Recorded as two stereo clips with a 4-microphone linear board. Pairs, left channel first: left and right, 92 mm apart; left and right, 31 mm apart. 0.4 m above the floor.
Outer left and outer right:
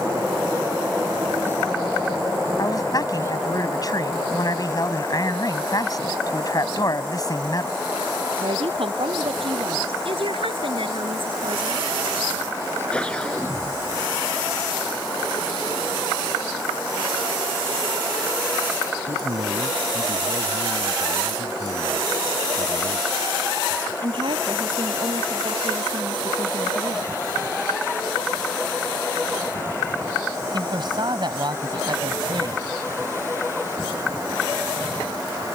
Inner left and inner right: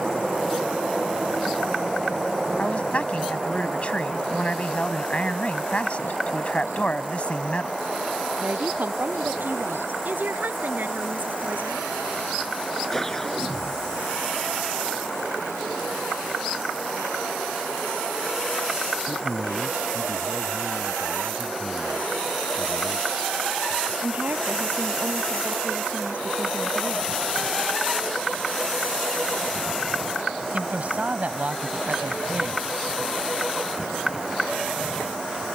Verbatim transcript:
I was packing at the root of a tree when I beheld an iron ring fastened to a trapdoor of the same metal. Where do you come from? What do you want? Is your husband at home, Missus Poison? Suddenly, he beheld him like a lighted candle, but a light. And character has been almost exactly the same as the person of the world. He foresaw that walk as a second stage.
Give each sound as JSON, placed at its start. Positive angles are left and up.
{"t": 2.6, "sound": "a man speaking", "side_deg": 45}
{"t": 8.4, "sound": "a woman speaking", "side_deg": -80}
{"t": 10.1, "sound": "a woman speaking", "side_deg": -75}
{"t": 12.9, "sound": "a whoosh", "side_deg": 10}
{"t": 19.0, "sound": "a man speaking", "side_deg": -75}
{"t": 24.0, "sound": "a woman speaking", "side_deg": -65}
{"t": 30.5, "sound": "a man speaking", "side_deg": -55}